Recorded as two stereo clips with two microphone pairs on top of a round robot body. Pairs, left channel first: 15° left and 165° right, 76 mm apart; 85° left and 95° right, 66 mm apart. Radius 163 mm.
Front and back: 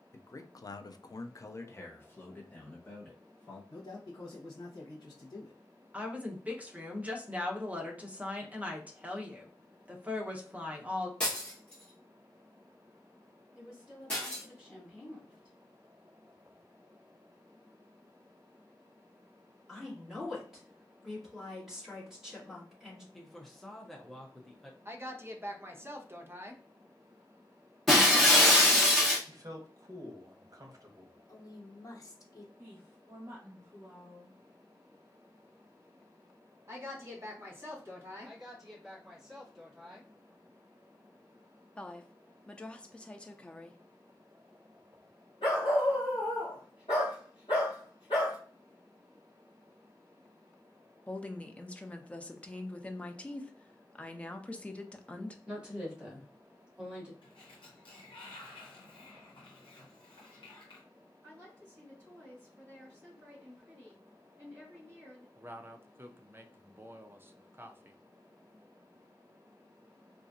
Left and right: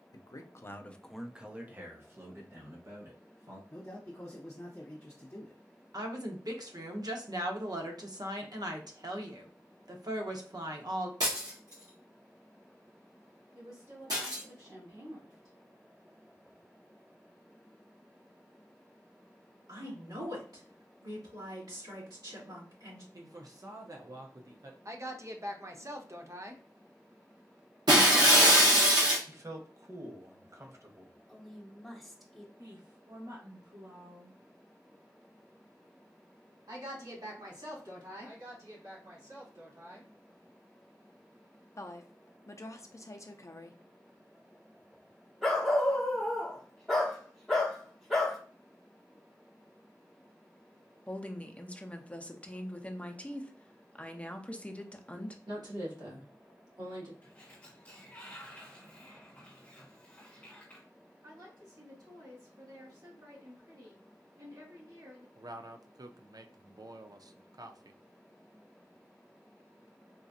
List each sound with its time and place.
0.1 s a man speaking: 60° left, 0.7 m; by 3.6 s 60° right, 1.8 m
3.7 s a man speaking: 30° left, 1.1 m
5.9 s a woman speaking: 90° right, 1.0 m
11.2 s breaking glass: 65° right, 1.2 m
13.6 s a woman speaking: 85° right, 2 m
19.7 s a woman speaking: 80° right, 2.5 m
23.1 s a man speaking: 70° right, 0.7 m
24.9 s a woman speaking: 105° right, 0.9 m
27.9 s breaking glass: 75° right, 1.0 m
29.3 s a man speaking: 125° right, 1.1 m
31.3 s a woman speaking: 10° right, 1.4 m
32.6 s a woman speaking: 110° right, 1.3 m
36.7 s a woman speaking: 105° right, 2 m
38.2 s a woman speaking: 75° right, 2 m
41.8 s a woman speaking: 65° left, 0.5 m
45.4 s a dog barking: 5° left, 0.6 m
51.1 s a woman speaking: 25° left, 0.7 m
55.5 s a woman speaking: 85° right, 2 m
57.2 s a sliding door: 15° left, 1.7 m
61.2 s a woman speaking: 100° right, 2 m
65.3 s a man speaking: 100° right, 0.6 m